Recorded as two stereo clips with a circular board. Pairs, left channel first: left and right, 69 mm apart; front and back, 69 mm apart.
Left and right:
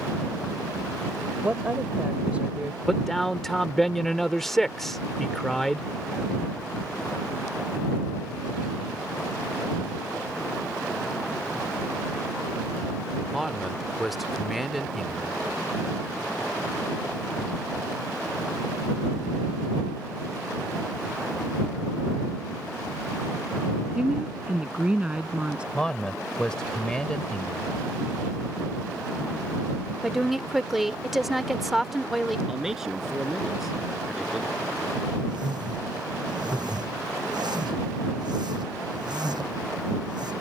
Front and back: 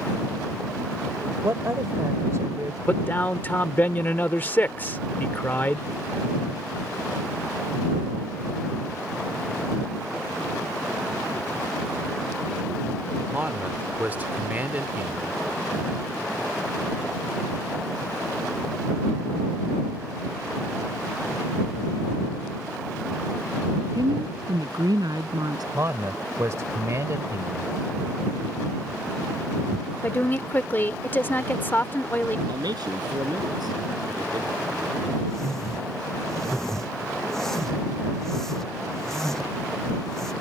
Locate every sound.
1.4 s a woman speaking: 155° right
2.9 s a man speaking: 10° left
13.3 s a man speaking: 175° right
23.9 s a woman speaking: 165° right
25.7 s a man speaking: 165° left
30.0 s a woman speaking: 5° right
32.5 s a man speaking: 175° right
35.3 s a whoosh: 80° right